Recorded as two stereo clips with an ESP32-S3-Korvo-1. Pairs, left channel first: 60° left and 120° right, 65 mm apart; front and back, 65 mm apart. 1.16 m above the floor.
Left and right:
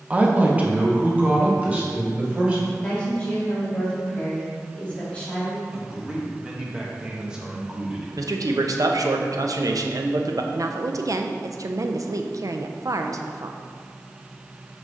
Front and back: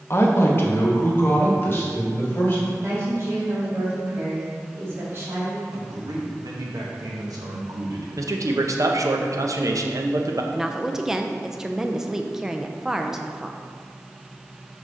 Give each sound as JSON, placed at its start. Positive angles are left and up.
{"t": 0.1, "sound": "a woman speaking", "azimuth_deg": -50, "distance_m": 0.8}
{"t": 2.8, "sound": "a woman speaking", "azimuth_deg": 135, "distance_m": 2.5}
{"t": 5.7, "sound": "a man speaking", "azimuth_deg": 165, "distance_m": 1.4}
{"t": 8.2, "sound": "a man speaking", "azimuth_deg": -145, "distance_m": 0.7}
{"t": 10.5, "sound": "a woman speaking", "azimuth_deg": -95, "distance_m": 0.5}